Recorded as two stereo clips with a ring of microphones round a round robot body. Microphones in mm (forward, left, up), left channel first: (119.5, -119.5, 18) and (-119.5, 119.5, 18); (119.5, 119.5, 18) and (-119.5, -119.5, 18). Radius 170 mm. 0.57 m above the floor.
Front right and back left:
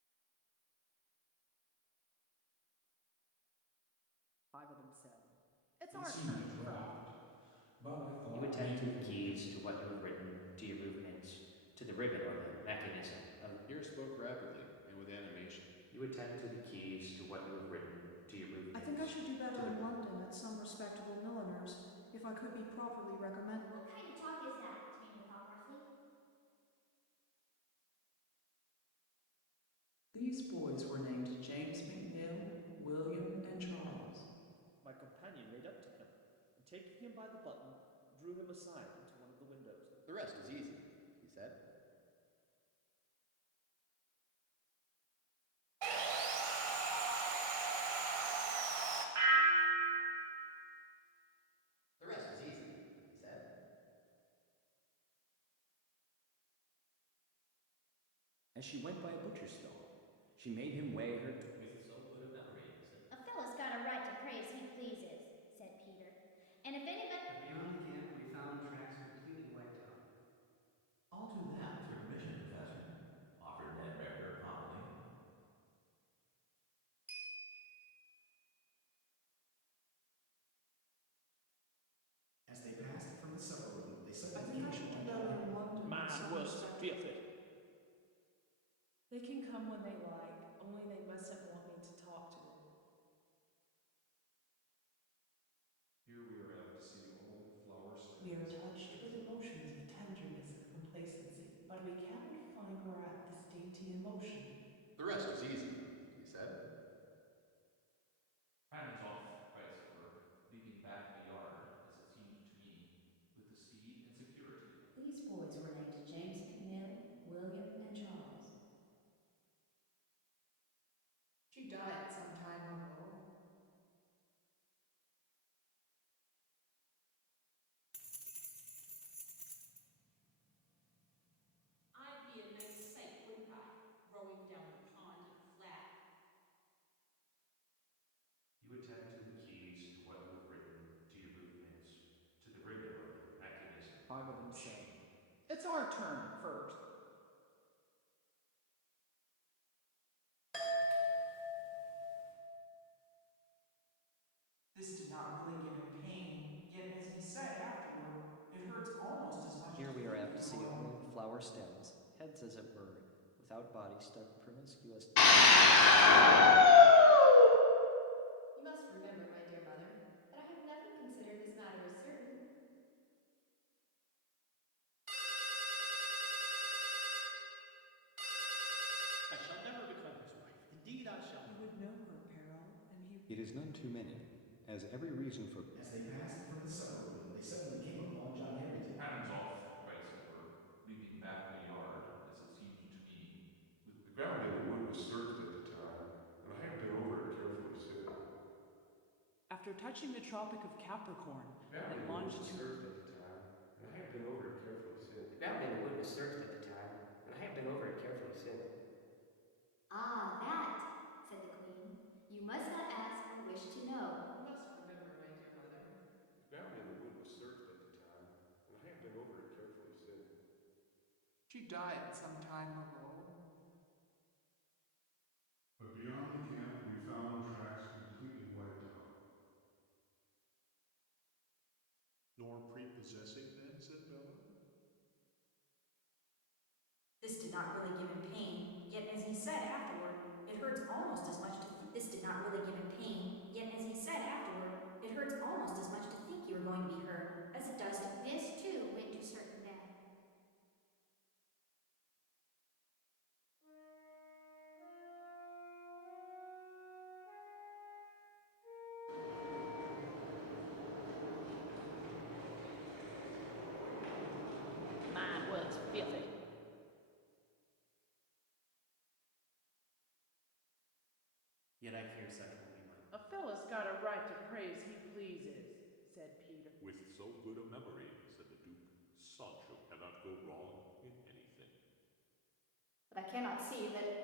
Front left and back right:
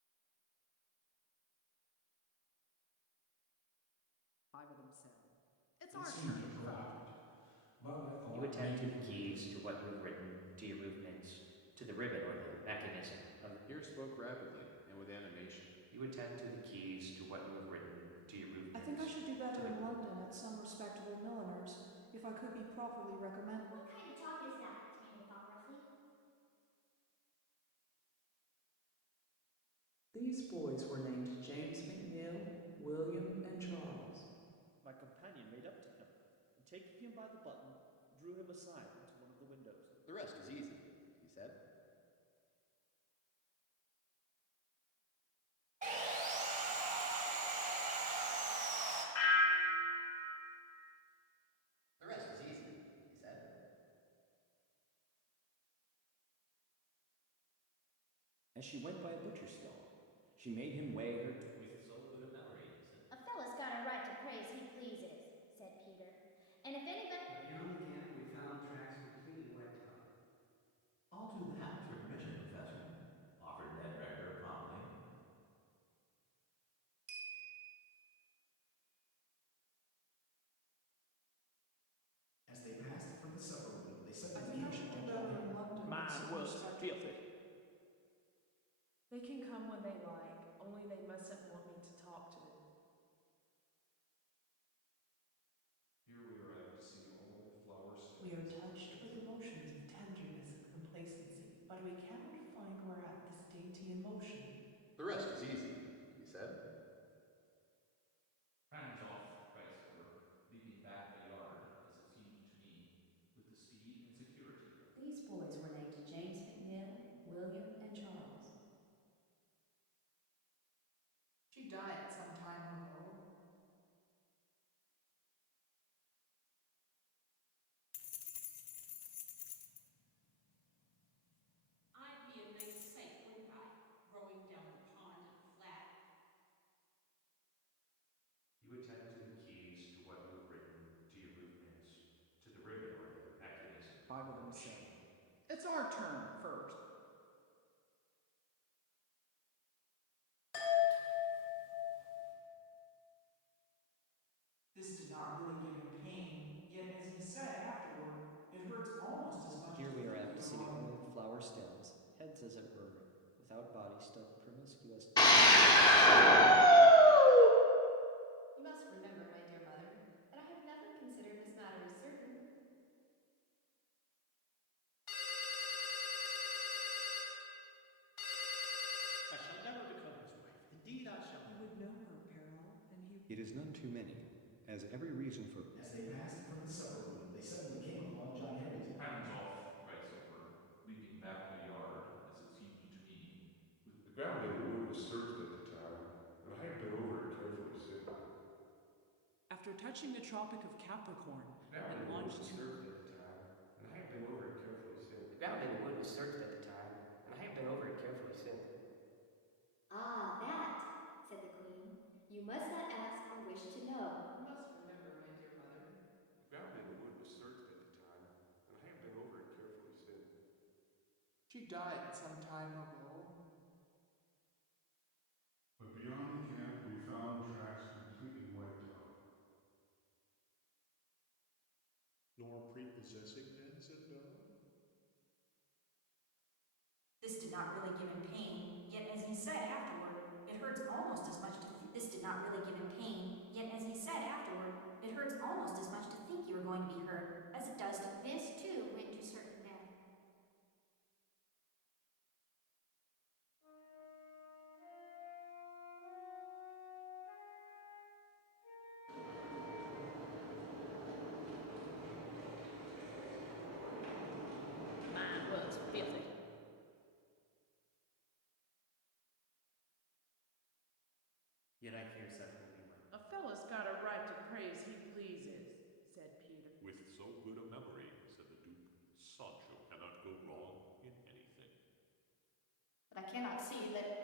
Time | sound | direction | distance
4.5 | a woman speaking | 55° left | 0.7 m
5.9 | a man speaking | 60° left | 2.5 m
8.3 | a man speaking | 95° right | 1.2 m
13.7 | a man speaking | 25° right | 0.8 m
15.9 | a man speaking | 130° right | 1.2 m
18.7 | a woman speaking | 80° right | 0.8 m
23.7 | a woman speaking | 115° left | 3.5 m
30.1 | a woman speaking | 35° right | 1.5 m
34.8 | a man speaking | 175° right | 0.7 m
40.1 | a man speaking | 90° left | 0.9 m
45.8 | sawing | 155° left | 0.9 m
49.1 | a bell | 95° left | 1.8 m
52.0 | a man speaking | 115° right | 3.5 m
58.5 | a man speaking | 170° left | 0.7 m
61.5 | a man speaking | 165° right | 3 m
63.1 | a woman speaking | 15° right | 1.0 m
67.3 | a man speaking | 110° left | 4 m
71.1 | a man speaking | 110° left | 2.5 m
77.1 | a clink | 140° right | 1.8 m
82.5 | a man speaking | 90° left | 3 m
84.3 | a woman speaking | 175° right | 1.7 m
85.8 | a woman speaking | 110° left | 0.6 m
89.1 | a woman speaking | 145° left | 1.2 m
96.1 | a man speaking | 75° left | 3 m
98.2 | a woman speaking | 155° right | 3 m
105.0 | a man speaking | 140° left | 1.7 m
108.7 | a man speaking | 165° left | 3 m
115.0 | a woman speaking | 150° right | 3 m
121.5 | a woman speaking | 160° right | 3 m
127.9 | keys jangling | 45° left | 0.7 m
131.9 | a woman speaking | 175° right | 3.5 m
138.6 | a man speaking | 130° left | 4 m
144.1 | a woman speaking | 170° right | 0.7 m
150.5 | a chime | 45° left | 3 m
154.8 | a woman speaking | 155° left | 3.5 m
159.8 | a man speaking | 135° right | 0.8 m
165.2 | a scream | 35° right | 1.2 m
168.6 | a woman speaking | 150° right | 3 m
175.1 | a ringtone | 70° left | 2.5 m
179.3 | a man speaking | 95° left | 1.2 m
181.5 | a woman speaking | 5° left | 0.9 m
183.3 | a man speaking | 100° right | 0.6 m
185.8 | a man speaking | 90° left | 2.5 m
189.0 | a man speaking | 125° left | 3.5 m
194.1 | a man speaking | 115° left | 2.5 m
198.1 | knocking | 70° right | 1.6 m
199.5 | a woman speaking | 125° right | 0.6 m
201.6 | a man speaking | 100° right | 4 m
205.3 | a man speaking | 100° right | 1.7 m
209.9 | a woman speaking | 15° right | 1.5 m
214.3 | a woman speaking | 155° left | 3.5 m
216.4 | a man speaking | 115° right | 1.5 m
221.5 | a woman speaking | 150° left | 1.1 m
225.8 | a man speaking | 175° right | 3 m
232.4 | a man speaking | 105° left | 1.2 m
237.2 | a woman speaking | 100° right | 2.5 m
241.9 | a woman speaking | 160° right | 1.7 m
248.2 | a woman speaking | 175° right | 1.7 m
253.6 | a flute | 35° left | 2 m
259.1 | boiling | straight behind | 4 m
265.1 | a woman speaking | 50° left | 0.6 m
271.8 | a man speaking | 90° left | 1.2 m
273.1 | a woman speaking | 140° right | 0.7 m
276.8 | a man speaking | 145° right | 0.9 m
283.1 | a woman speaking | 50° left | 1.7 m